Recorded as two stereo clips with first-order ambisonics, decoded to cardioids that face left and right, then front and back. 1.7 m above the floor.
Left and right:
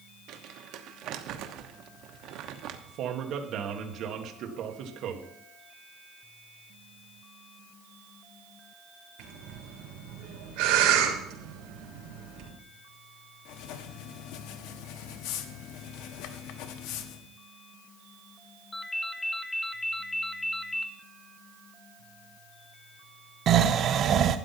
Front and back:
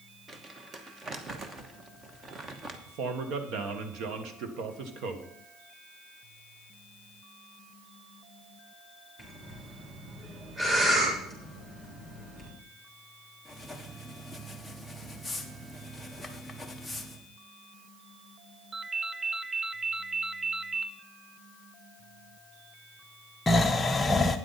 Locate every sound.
0.3 s crumpling: 115° right, 1.1 m
2.9 s a man speaking: 140° right, 1.5 m
9.2 s breathing: 110° right, 3.5 m
13.4 s writing: 90° left, 1.0 m
18.7 s a ringtone: 160° left, 0.7 m
23.5 s snoring: 70° right, 0.7 m